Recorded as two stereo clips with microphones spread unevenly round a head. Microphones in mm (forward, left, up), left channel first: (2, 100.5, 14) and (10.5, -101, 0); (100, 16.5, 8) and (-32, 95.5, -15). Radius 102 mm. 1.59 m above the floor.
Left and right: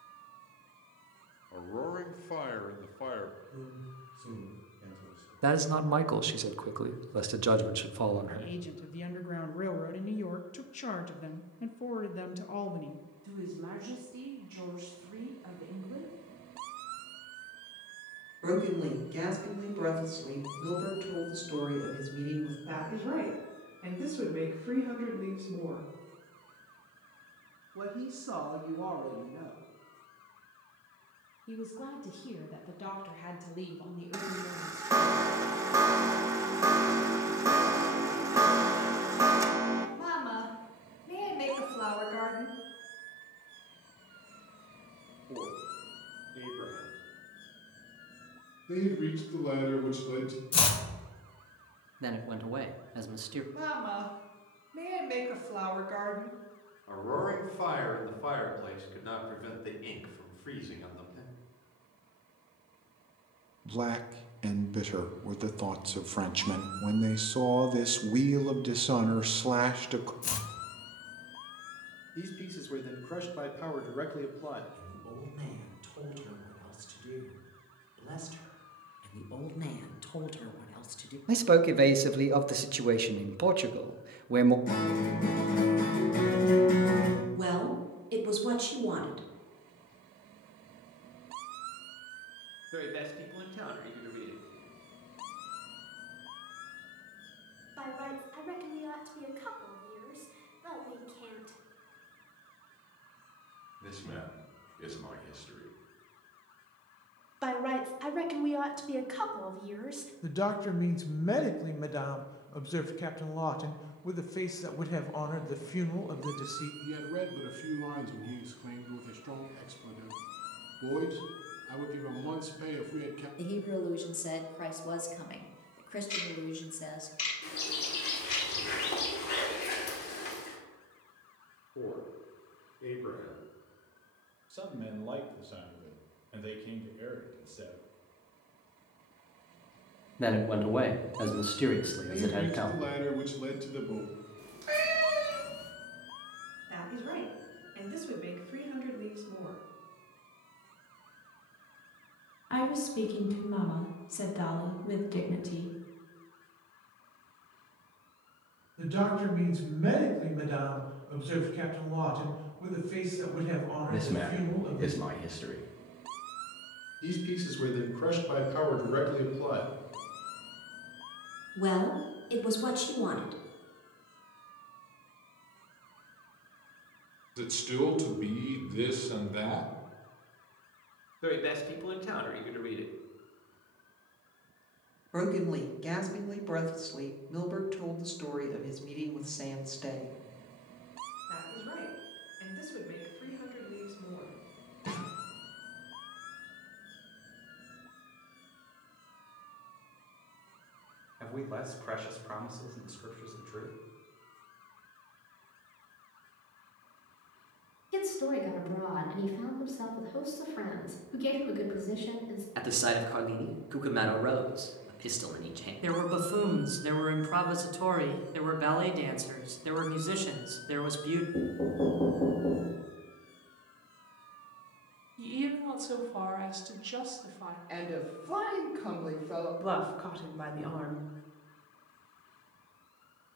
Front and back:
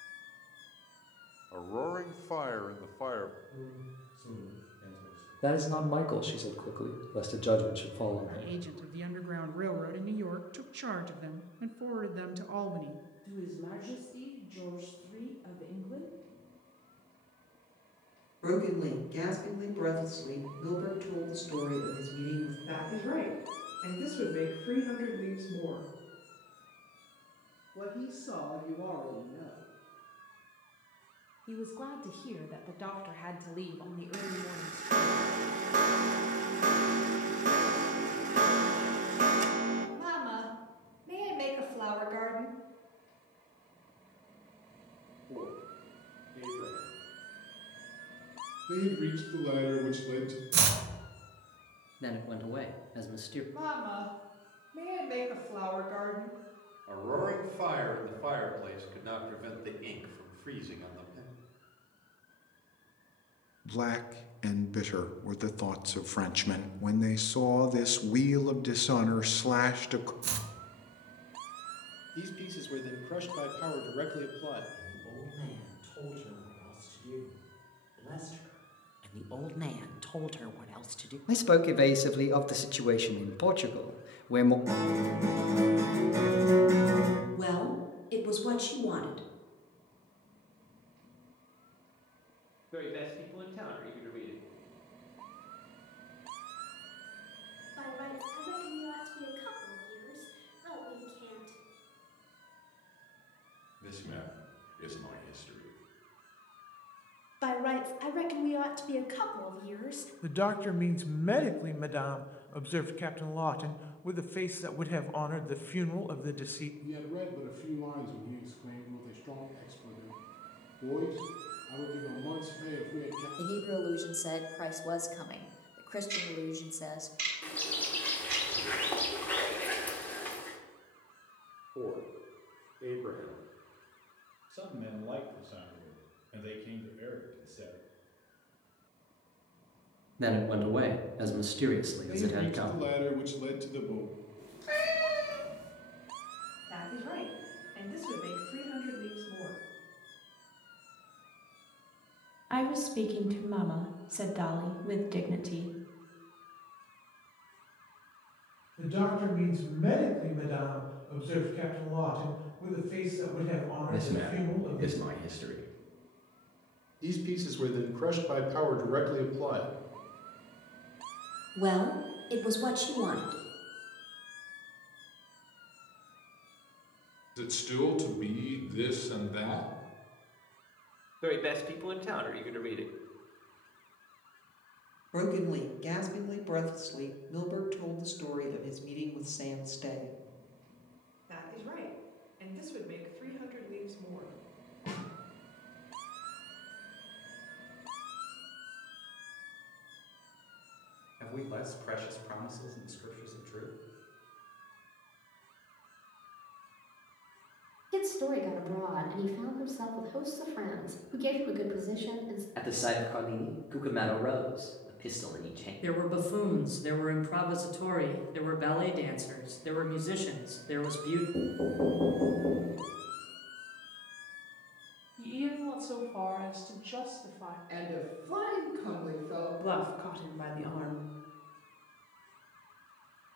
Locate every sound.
1.5 s a man speaking: 45° left, 0.6 m
3.5 s a man speaking: 50° right, 3 m
5.4 s a man speaking: 95° right, 0.6 m
8.3 s a woman speaking: 145° left, 0.5 m
13.2 s a woman speaking: 95° right, 0.9 m
18.4 s a woman speaking: 50° right, 3.5 m
22.6 s a woman speaking: 25° right, 3.5 m
27.8 s a woman speaking: 85° right, 0.7 m
31.5 s a woman speaking: 40° left, 0.9 m
34.1 s a chime: 165° right, 0.5 m
40.0 s a woman speaking: 110° left, 2 m
45.3 s a man speaking: 150° right, 0.9 m
48.7 s a man speaking: 135° left, 1.4 m
50.5 s chopping: 155° left, 1.0 m
52.0 s a man speaking: 70° right, 0.7 m
53.5 s a woman speaking: 135° right, 1.1 m
56.9 s a man speaking: 120° left, 1.6 m
63.6 s a man speaking: 25° right, 0.5 m
70.2 s chopping: 150° left, 0.6 m
72.2 s a man speaking: 15° left, 1.0 m
74.7 s a woman speaking: 110° right, 2 m
79.0 s a woman speaking: 50° left, 0.9 m
81.3 s a man speaking: 40° right, 0.6 m
84.7 s a guitar: 75° left, 1.3 m
87.3 s a woman speaking: 45° right, 1.9 m
92.7 s a man speaking: 115° right, 1.0 m
97.8 s a woman speaking: 170° right, 1.7 m
103.8 s a man speaking: straight ahead, 2 m
107.4 s a woman speaking: straight ahead, 1.3 m
110.2 s a woman speaking: 30° left, 0.6 m
116.8 s a man speaking: 100° right, 0.8 m
123.4 s a woman speaking: 40° left, 1.1 m
126.1 s ticking: 140° left, 2 m
127.4 s a bird: 50° left, 1.8 m
131.8 s a man speaking: 85° left, 1.3 m
134.5 s a man speaking: 150° right, 1.8 m
140.2 s a man speaking: 175° left, 1.0 m
142.1 s a man speaking: 10° left, 1.3 m
144.4 s a cat meowing: 100° right, 3.5 m
146.7 s a woman speaking: 120° right, 3 m
152.5 s a woman speaking: 65° left, 1.9 m
158.8 s a woman speaking: 80° right, 2.5 m
163.9 s a man speaking: 175° left, 0.7 m
167.0 s a man speaking: 80° left, 1.8 m
171.6 s a woman speaking: 85° left, 1.8 m
177.4 s a man speaking: 40° right, 1.6 m
181.2 s a man speaking: 70° left, 1.4 m
185.1 s a woman speaking: 5° left, 1.6 m
191.3 s a woman speaking: 120° left, 2.5 m
194.9 s a snare drum: 45° right, 2.5 m
201.2 s a man speaking: 5° right, 2.5 m
207.9 s a woman speaking: 85° left, 2.5 m
212.6 s a man speaking: 115° right, 1.3 m
215.8 s a man speaking: 75° right, 1.1 m
221.3 s knocking: 30° left, 1.5 m
225.2 s a woman speaking: 125° right, 1.2 m
227.7 s a woman speaking: 170° right, 1.4 m
229.6 s a woman speaking: straight ahead, 2 m